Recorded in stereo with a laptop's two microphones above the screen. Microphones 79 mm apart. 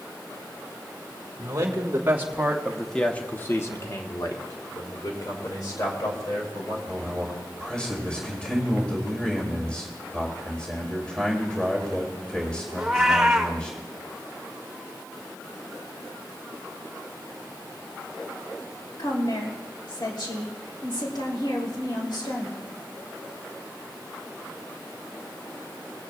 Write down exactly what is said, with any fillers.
Now, Lincoln, the best part of the theatrical season came late, when the good company stopped off there for one more hour. Impressive, this continual delirium is, thought Prince Andrew, trying to drive the face from his imagination. Come, Mary, said she, and sit down here with me on the stern.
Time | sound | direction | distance
1.4 | a man speaking | 40° right (ahead or behind) | 1.2 m
6.9 | a man speaking | 10° left (ahead or behind) | 2 m
12.8 | a cat meowing | 10° right (ahead or behind) | 1.4 m
19.0 | a woman speaking | 70° left (ahead or behind) | 2.5 m